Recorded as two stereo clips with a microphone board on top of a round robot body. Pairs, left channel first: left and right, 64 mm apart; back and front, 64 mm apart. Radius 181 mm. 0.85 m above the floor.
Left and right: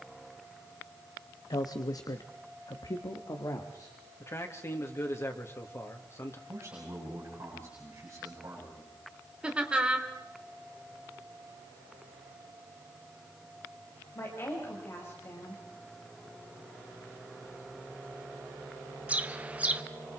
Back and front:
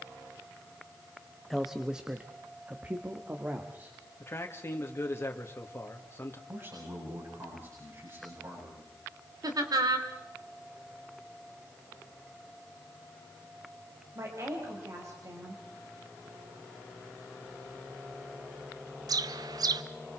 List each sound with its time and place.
1.5 s a man speaking: 90° left, 1.0 m; by 4.0 s 60° left, 2 m
4.2 s a man speaking: 130° left, 2 m
6.5 s a man speaking: 45° right, 7.5 m
9.4 s laughter: 15° right, 3 m
14.2 s a woman speaking: 40° left, 5 m
19.1 s a bird: 20° right, 0.6 m